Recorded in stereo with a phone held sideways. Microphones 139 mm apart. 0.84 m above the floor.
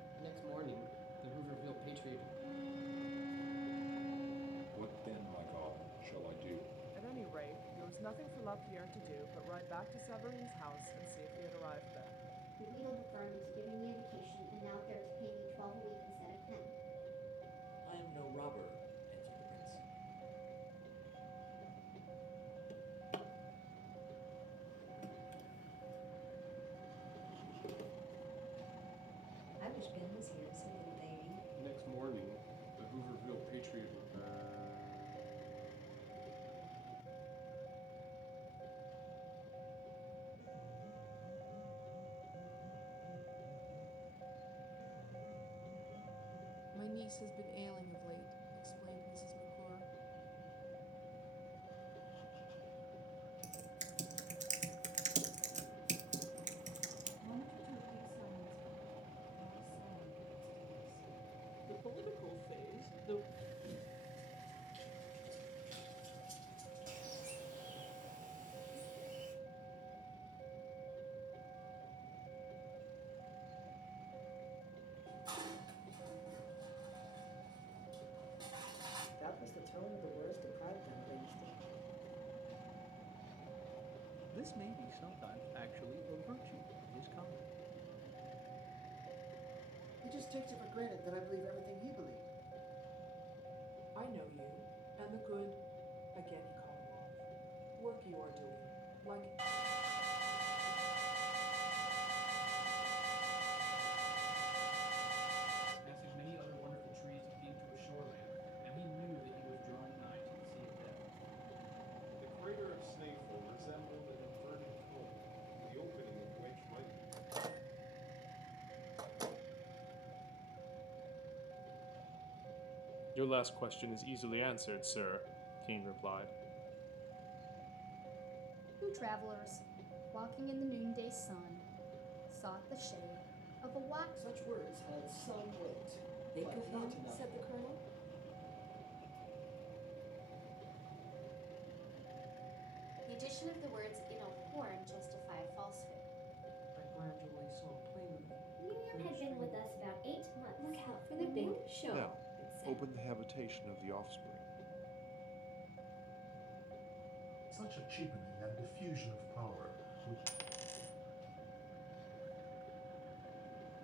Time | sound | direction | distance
0.2 | a man speaking | 35° right (ahead or behind) | 1.2 m
2.4 | a violin | 40° right (ahead or behind) | 2.5 m
4.8 | a man speaking | 70° right (ahead or behind) | 1.7 m
7.0 | a woman speaking | 10° left (ahead or behind) | 0.5 m
12.6 | a woman speaking | 75° right (ahead or behind) | 1.7 m
17.9 | a man speaking | 65° left (ahead or behind) | 1.6 m
22.7 | a drawer | 65° left (ahead or behind) | 0.8 m
29.6 | a woman speaking | 70° right (ahead or behind) | 3.5 m
31.6 | a man speaking | 30° right (ahead or behind) | 1.5 m
34.1 | a guitar | 50° right (ahead or behind) | 6.5 m
40.4 | a piano | 55° right (ahead or behind) | 1.0 m
46.7 | a woman speaking | 30° left (ahead or behind) | 0.7 m
53.4 | typing on a keyboard | 60° right (ahead or behind) | 1.0 m
57.2 | a woman speaking | 80° right | 6 m
61.7 | a woman speaking | 40° left (ahead or behind) | 1.2 m
63.3 | running footsteps | 35° right (ahead or behind) | 4.5 m
66.9 | a bird | 75° right (ahead or behind) | 4 m
75.1 | dishes clattering | 30° right (ahead or behind) | 1.2 m
79.2 | a man speaking | 50° left (ahead or behind) | 1.8 m
84.3 | a man speaking | 15° right (ahead or behind) | 0.7 m
90.0 | a man speaking | 35° right (ahead or behind) | 2.5 m
94.0 | a woman speaking | 45° right (ahead or behind) | 2.5 m
99.4 | an alarm | 45° right (ahead or behind) | 6.5 m
105.8 | a man speaking | 65° right (ahead or behind) | 5.5 m
112.2 | a man speaking | 75° right (ahead or behind) | 3.5 m
117.1 | a microwave | 30° right (ahead or behind) | 0.5 m
123.2 | a man speaking | 45° left (ahead or behind) | 0.6 m
128.8 | a woman speaking | 20° right (ahead or behind) | 1.0 m
134.2 | a man speaking | 80° right | 5 m
136.3 | a woman speaking | 45° right (ahead or behind) | 1.9 m
143.1 | a woman speaking | 25° right (ahead or behind) | 3 m
146.8 | a woman speaking | 20° left (ahead or behind) | 2.5 m
148.6 | a woman speaking | 75° right (ahead or behind) | 4.5 m
150.6 | a woman speaking | 50° left (ahead or behind) | 2 m
151.9 | a man speaking | 45° right (ahead or behind) | 0.5 m
157.5 | a man speaking | 10° right (ahead or behind) | 2.0 m
160.3 | a dropped coin | 15° left (ahead or behind) | 0.5 m